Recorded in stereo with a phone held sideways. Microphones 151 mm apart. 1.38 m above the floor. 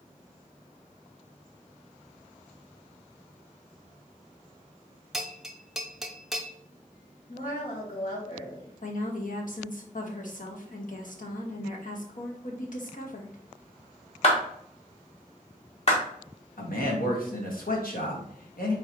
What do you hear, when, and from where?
5.1 s a bell: 5° right (ahead or behind), 0.5 m
7.3 s a woman speaking: 75° left (ahead or behind), 2 m
8.8 s a woman speaking: 70° left (ahead or behind), 1.1 m
14.2 s a clap: 45° left (ahead or behind), 1.4 m
16.6 s a man speaking: 80° left, 1.4 m